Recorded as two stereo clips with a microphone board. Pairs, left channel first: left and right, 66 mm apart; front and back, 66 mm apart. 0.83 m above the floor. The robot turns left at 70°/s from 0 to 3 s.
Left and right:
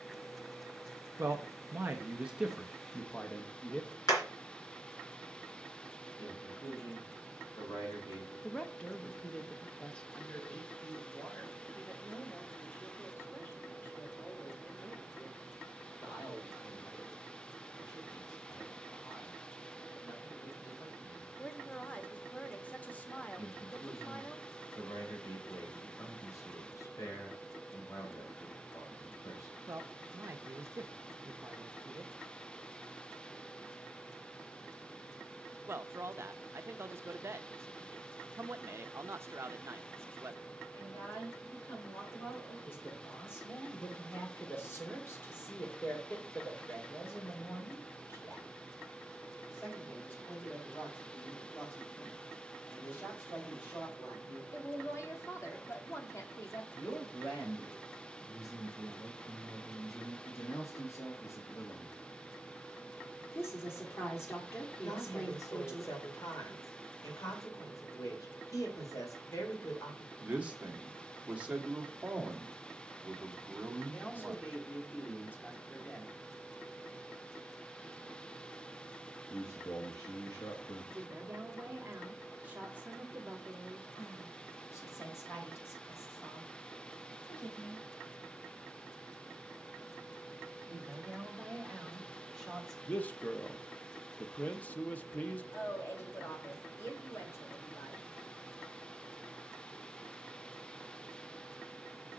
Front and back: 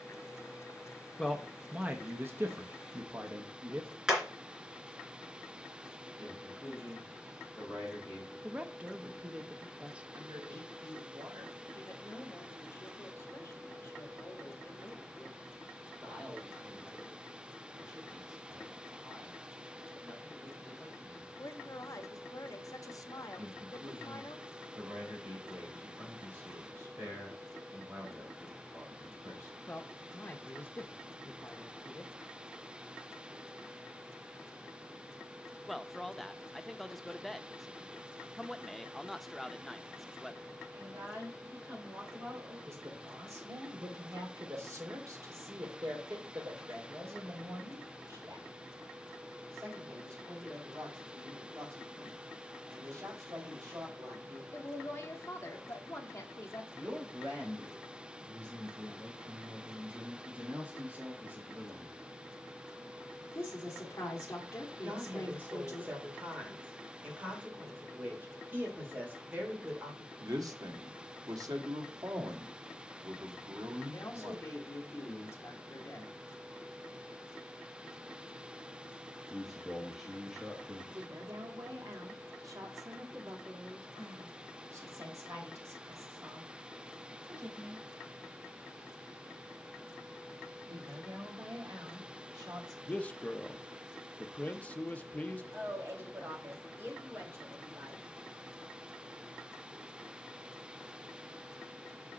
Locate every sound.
1.2 s a man speaking: 80° right, 0.8 m; by 3.9 s 155° left, 0.8 m
4.1 s hammering: 100° left, 3 m
6.2 s a man speaking: 110° left, 4.5 m
8.4 s a woman speaking: 140° left, 0.5 m
10.1 s a man speaking: 155° left, 3 m
11.8 s a woman speaking: 40° left, 1.5 m
16.0 s a man speaking: 100° left, 4 m
21.4 s a woman speaking: 25° left, 0.9 m
23.4 s a man speaking: 125° left, 3.5 m
29.7 s a man speaking: 55° right, 0.5 m
35.7 s a man speaking: 90° right, 0.5 m
40.7 s a woman speaking: 125° left, 3 m
42.7 s a man speaking: 140° left, 2.5 m
49.5 s a man speaking: 145° left, 4.5 m
54.5 s a woman speaking: 50° left, 1.4 m
56.8 s a man speaking: 125° left, 3.5 m
60.2 s a man speaking: 120° left, 1.4 m
63.4 s a woman speaking: 50° left, 1.6 m
64.8 s a woman speaking: 120° left, 2.5 m
70.2 s a man speaking: 160° right, 1.3 m
73.9 s a man speaking: 40° left, 1.2 m
79.3 s a man speaking: 95° left, 1.1 m
80.9 s a woman speaking: 155° right, 1.9 m
84.0 s a woman speaking: 140° left, 3 m
90.7 s a woman speaking: 170° left, 2 m
92.8 s a man speaking: 45° left, 0.6 m
95.5 s a woman speaking: 130° left, 1.7 m